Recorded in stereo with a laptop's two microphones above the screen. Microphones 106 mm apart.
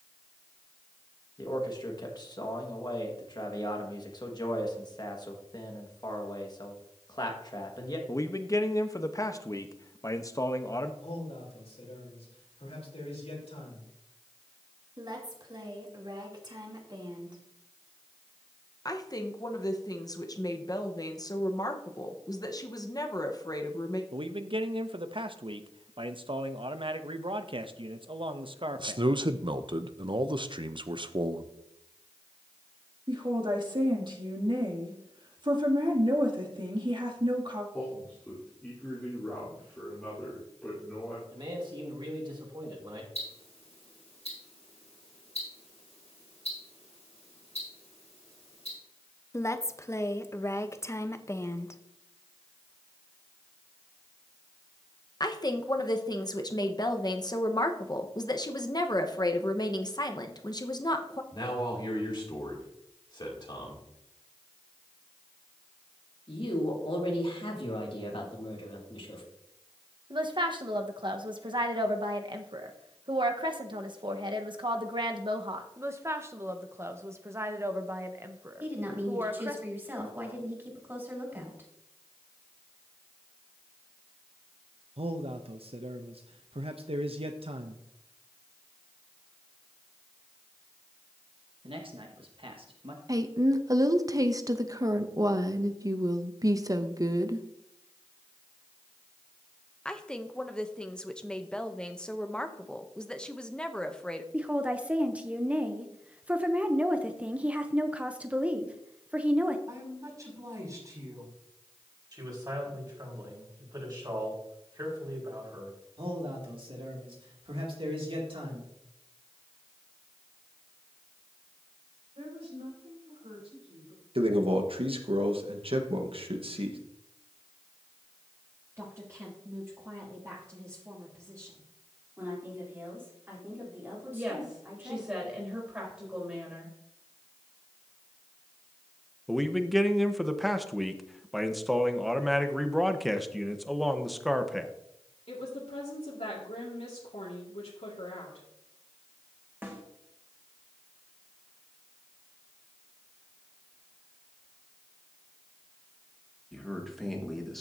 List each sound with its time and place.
1.4 s a man speaking: 40° left (ahead or behind), 1.5 m
8.1 s a man speaking: 30° left (ahead or behind), 0.9 m
11.0 s a man speaking: 75° left (ahead or behind), 3.5 m
15.0 s a woman speaking: 40° right (ahead or behind), 3 m
18.9 s a woman speaking: 35° left (ahead or behind), 0.9 m
24.1 s a man speaking: 55° right (ahead or behind), 0.6 m
28.8 s a man speaking: 50° right (ahead or behind), 0.6 m
33.1 s a woman speaking: 50° right (ahead or behind), 2.5 m
37.7 s a man speaking: 15° left (ahead or behind), 3.5 m
41.3 s a man speaking: 45° right (ahead or behind), 5.5 m
43.1 s ticking: 85° left, 4.5 m
49.3 s a woman speaking: 25° left (ahead or behind), 0.8 m
55.2 s a woman speaking: 40° left (ahead or behind), 1.0 m
61.3 s a man speaking: 45° left (ahead or behind), 2.5 m
66.3 s a woman speaking: 55° left (ahead or behind), 2.5 m
70.1 s a woman speaking: 50° right (ahead or behind), 1.1 m
75.8 s a woman speaking: 25° right (ahead or behind), 0.8 m
78.6 s a woman speaking: 20° right (ahead or behind), 4.5 m
85.0 s a man speaking: 65° right (ahead or behind), 0.6 m
91.6 s a man speaking: 55° right (ahead or behind), 1.3 m
93.1 s a woman speaking: 35° right (ahead or behind), 0.6 m
99.8 s a woman speaking: 10° left (ahead or behind), 0.7 m
104.3 s a woman speaking: 15° right (ahead or behind), 0.6 m
109.7 s a woman speaking: 30° right (ahead or behind), 6 m
112.1 s a man speaking: 40° right (ahead or behind), 5.5 m
116.0 s a man speaking: 55° right (ahead or behind), 2.5 m
122.2 s a woman speaking: 75° right (ahead or behind), 5 m
124.2 s a man speaking: 60° right (ahead or behind), 1.2 m
128.8 s a woman speaking: 30° right (ahead or behind), 2.5 m
132.2 s a woman speaking: 20° right (ahead or behind), 3.5 m
134.1 s a woman speaking: 15° right (ahead or behind), 3.5 m
139.3 s a man speaking: centre (ahead or behind), 0.9 m
145.3 s a woman speaking: 80° left, 2 m
149.6 s a snare drum: 20° right (ahead or behind), 3 m
156.5 s a man speaking: centre (ahead or behind), 1.4 m